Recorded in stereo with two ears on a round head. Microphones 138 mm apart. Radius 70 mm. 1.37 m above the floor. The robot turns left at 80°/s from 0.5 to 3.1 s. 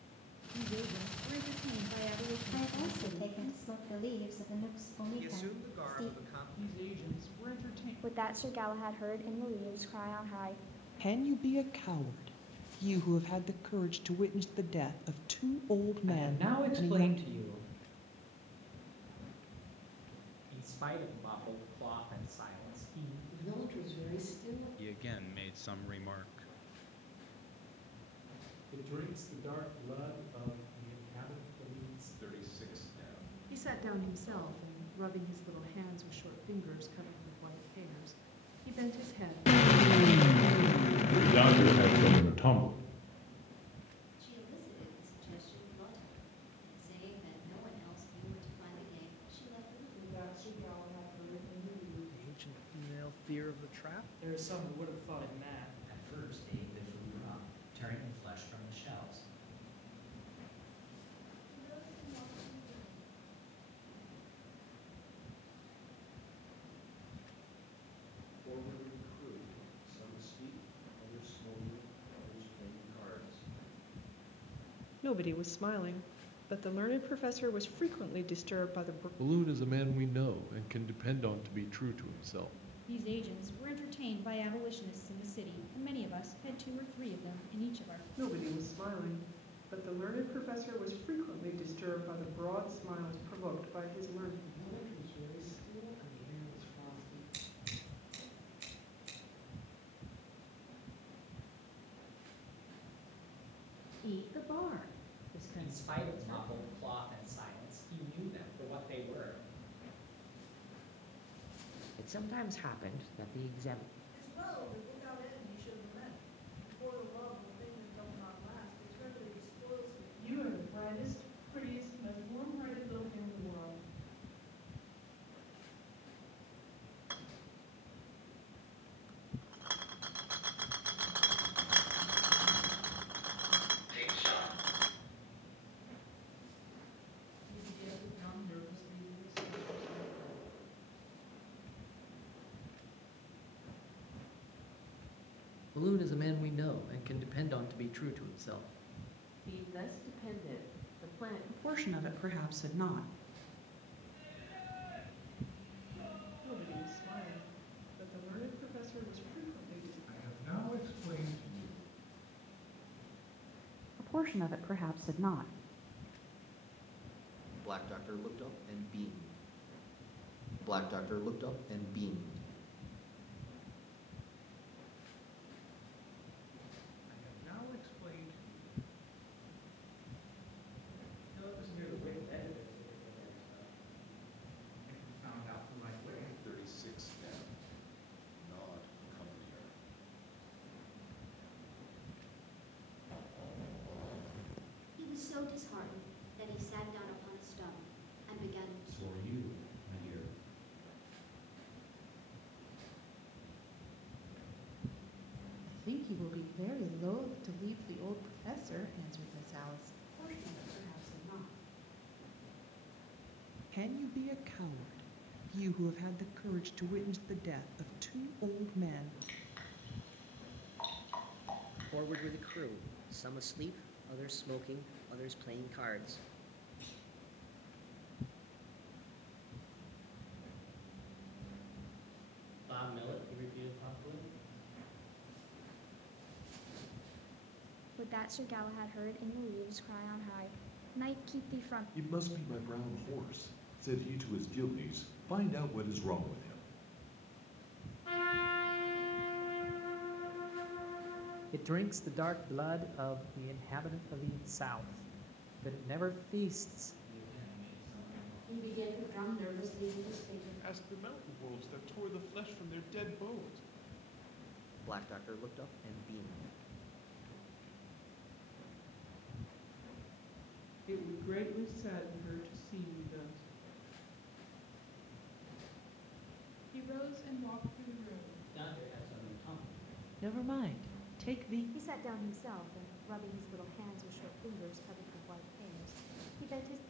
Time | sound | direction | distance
0.5 | a woman speaking | straight ahead | 0.9 m
2.5 | a woman speaking | 75° left | 1.2 m
5.2 | a man speaking | 85° right | 1.6 m
6.6 | a woman speaking | 30° left (ahead or behind) | 2.5 m
8.0 | a woman speaking | 15° right (ahead or behind) | 1.0 m
11.0 | a woman speaking | 40° left (ahead or behind) | 0.7 m
16.1 | a man speaking | 35° right (ahead or behind) | 1.8 m
20.5 | a man speaking | 85° right | 1.2 m
23.3 | a woman speaking | 65° left (ahead or behind) | 4 m
24.8 | a man speaking | 70° left (ahead or behind) | 0.6 m
28.7 | a man speaking | 35° right (ahead or behind) | 4 m
32.2 | a man speaking | 5° right (ahead or behind) | 3.5 m
33.5 | a woman speaking | 85° right | 1.5 m
39.5 | a drill | 45° left (ahead or behind) | 0.5 m
41.2 | a man speaking | 55° left (ahead or behind) | 1.0 m
44.2 | a woman speaking | 90° left | 3 m
50.0 | a woman speaking | 60° left (ahead or behind) | 4.5 m
52.1 | a man speaking | 55° left (ahead or behind) | 0.6 m
54.2 | a man speaking | 50° right (ahead or behind) | 2.5 m
55.9 | a man speaking | 85° right | 4.5 m
61.5 | a woman speaking | 75° left (ahead or behind) | 7 m
68.5 | a man speaking | 60° left (ahead or behind) | 2.5 m
75.0 | a woman speaking | 40° left (ahead or behind) | 0.8 m
79.2 | a man speaking | 65° right (ahead or behind) | 0.7 m
82.9 | a woman speaking | 40° left (ahead or behind) | 1.7 m
88.2 | a woman speaking | 15° right (ahead or behind) | 2.5 m
94.4 | a woman speaking | 65° left (ahead or behind) | 6.5 m
97.3 | scissors | 75° right (ahead or behind) | 4.5 m
104.0 | a woman speaking | 65° left (ahead or behind) | 1.3 m
105.6 | a man speaking | 55° right (ahead or behind) | 2.5 m
112.0 | a woman speaking | 60° left (ahead or behind) | 1.0 m
114.1 | a woman speaking | 65° left (ahead or behind) | 5.5 m
120.2 | a woman speaking | 50° left (ahead or behind) | 8.5 m
127.1 | a rattle | 15° right (ahead or behind) | 0.7 m
133.9 | a man speaking | 85° left | 4 m
137.5 | a woman speaking | 65° left (ahead or behind) | 7.5 m
139.4 | a gunshot | centre (ahead or behind) | 1.8 m
145.8 | a man speaking | 80° left | 1.3 m
149.5 | a woman speaking | 10° left (ahead or behind) | 2 m
151.5 | a woman speaking | 85° right | 1.4 m
154.1 | singing | 60° right (ahead or behind) | 7 m
156.4 | a woman speaking | 50° right (ahead or behind) | 2.5 m
160.1 | a man speaking | 70° left (ahead or behind) | 8 m
164.0 | a woman speaking | 10° right (ahead or behind) | 0.6 m
167.6 | a man speaking | 5° right (ahead or behind) | 2 m
170.6 | a man speaking | 25° left (ahead or behind) | 1.7 m
177.1 | a man speaking | 80° left | 3 m
181.3 | a man speaking | 85° left | 7 m
184.9 | a man speaking | 65° right (ahead or behind) | 5 m
186.4 | a man speaking | 25° left (ahead or behind) | 2.5 m
193.1 | a zipper | 10° left (ahead or behind) | 0.9 m
195.0 | a woman speaking | 85° right | 3 m
198.8 | a man speaking | 65° right (ahead or behind) | 8 m
205.7 | a woman speaking | 25° right (ahead or behind) | 1.2 m
210.0 | a woman speaking | 65° left (ahead or behind) | 5.5 m
213.7 | a woman speaking | 70° right (ahead or behind) | 0.7 m
219.2 | dripping | 15° left (ahead or behind) | 2.5 m
221.9 | a man speaking | 65° right (ahead or behind) | 0.7 m
226.8 | a clunk | 15° left (ahead or behind) | 3 m
232.7 | a man speaking | 65° right (ahead or behind) | 4.5 m
238.0 | a woman speaking | 65° right (ahead or behind) | 0.6 m
241.9 | a man speaking | 15° left (ahead or behind) | 1.8 m
248.1 | a trumpet | 35° left (ahead or behind) | 2.5 m
251.5 | a man speaking | 20° right (ahead or behind) | 0.8 m
257.1 | a man speaking | 60° right (ahead or behind) | 7.5 m
258.5 | a woman speaking | 20° right (ahead or behind) | 4.5 m
260.6 | a man speaking | 35° left (ahead or behind) | 1.3 m
264.8 | a man speaking | 15° left (ahead or behind) | 0.9 m
270.9 | a woman speaking | 60° left (ahead or behind) | 1.6 m
276.7 | a woman speaking | 60° left (ahead or behind) | 2 m
278.4 | a man speaking | 50° left (ahead or behind) | 5.5 m
280.2 | a woman speaking | 5° right (ahead or behind) | 0.8 m
281.7 | a woman speaking | 15° right (ahead or behind) | 1.2 m